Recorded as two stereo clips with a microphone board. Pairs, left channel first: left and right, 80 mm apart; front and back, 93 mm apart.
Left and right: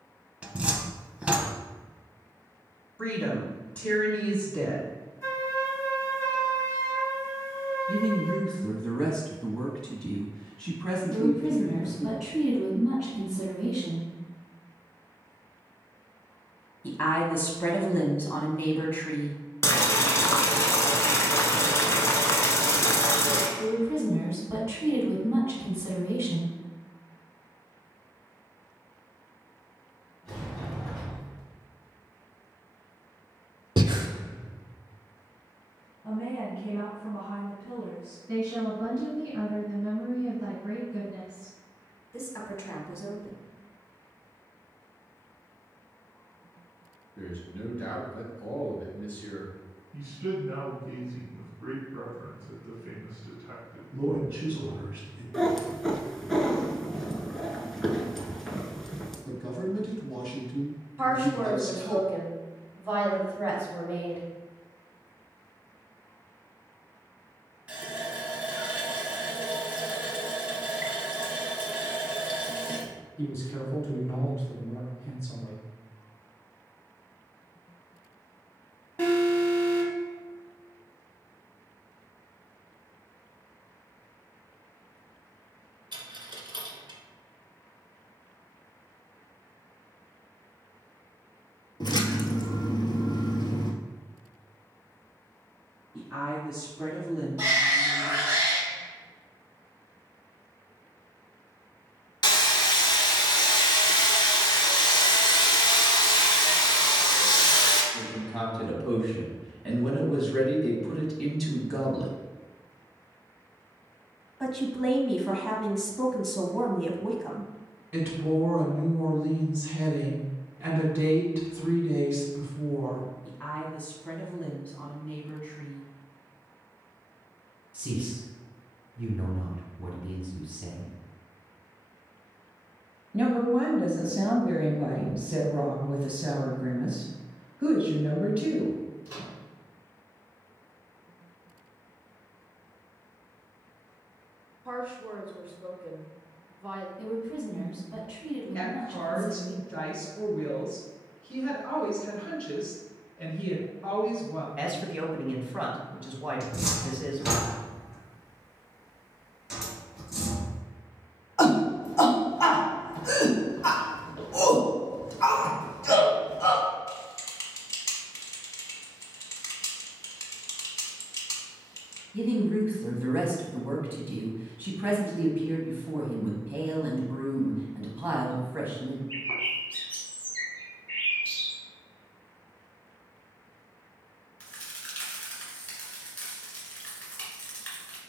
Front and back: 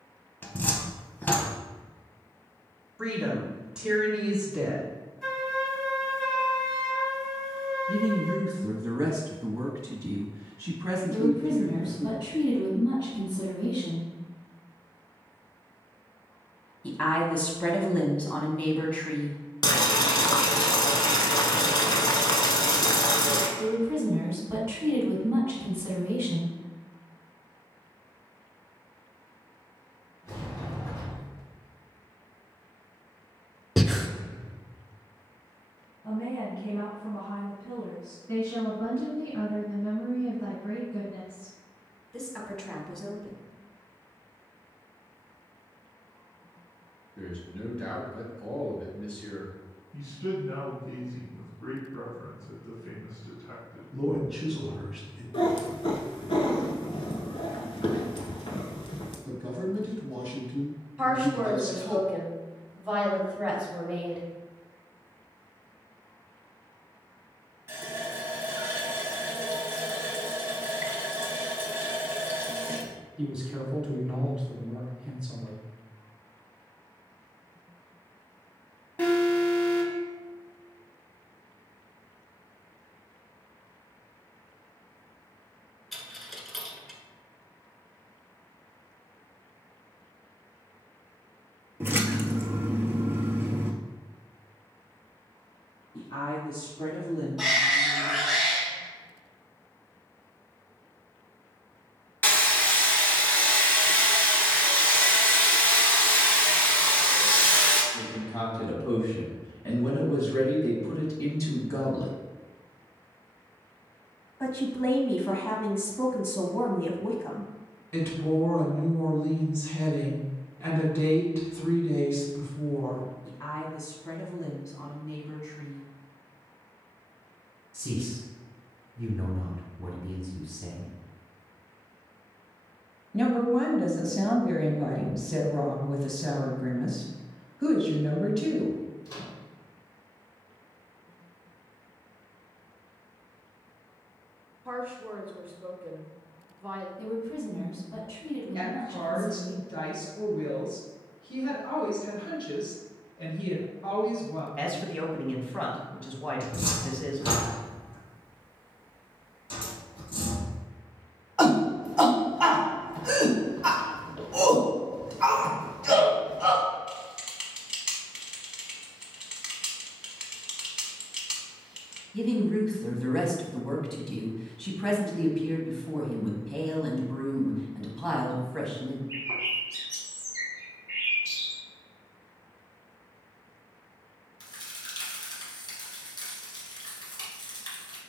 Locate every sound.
0.4 s a cupboard door: 40° right, 0.6 m
3.0 s a woman speaking: 120° left, 1.5 m
5.2 s a flute: 80° left, 1.7 m
7.9 s a woman speaking: 160° left, 1.5 m
11.1 s a woman speaking: 5° right, 2 m
16.8 s a woman speaking: 55° left, 1.1 m
19.6 s boiling: 35° left, 0.7 m
23.6 s a woman speaking: 130° right, 1.4 m
30.2 s a sliding door: 10° left, 1.9 m
33.8 s breathing: 90° right, 0.5 m
36.0 s a woman speaking: 25° left, 1.9 m
38.3 s a woman speaking: 45° right, 2 m
42.1 s a woman speaking: 80° left, 1.2 m
47.2 s a man speaking: 55° left, 1.1 m
49.9 s a man speaking: 35° right, 2 m
53.9 s a man speaking: 95° right, 1.1 m
55.3 s a cat meowing: 5° left, 0.8 m
59.2 s a man speaking: 175° right, 1.3 m
61.0 s a woman speaking: 115° right, 1.7 m
67.7 s a running tap: 150° right, 0.9 m
73.2 s a man speaking: 105° left, 1.3 m
79.0 s an alarm: 50° left, 1.0 m
85.9 s a dropped coin: 90° right, 1.0 m
91.8 s a splash: 115° left, 0.6 m
95.9 s a woman speaking: 15° right, 2 m
97.4 s a shout: 95° right, 1.3 m
102.2 s hammering: 70° left, 0.8 m
107.9 s a man speaking: straight ahead, 1.5 m
114.4 s a woman speaking: straight ahead, 1.0 m
117.9 s a woman speaking: 40° right, 2 m
123.2 s a woman speaking: 30° left, 1.5 m
127.7 s a man speaking: 145° right, 1.8 m
133.1 s a woman speaking: 75° right, 0.9 m
139.1 s a microwave: 30° right, 2.0 m
144.7 s a woman speaking: 135° right, 1.0 m
147.0 s a woman speaking: 25° right, 2.0 m
148.5 s a woman speaking: 15° left, 2.0 m
154.6 s a man speaking: 50° right, 1.1 m
156.4 s a cupboard door: 5° right, 1.6 m
161.4 s a shout: 110° left, 1.6 m
166.9 s typing on a keyboard: 100° left, 0.9 m
172.1 s a woman speaking: 80° right, 1.0 m
179.1 s a bird: 140° left, 1.0 m
184.4 s a crack: 20° left, 1.7 m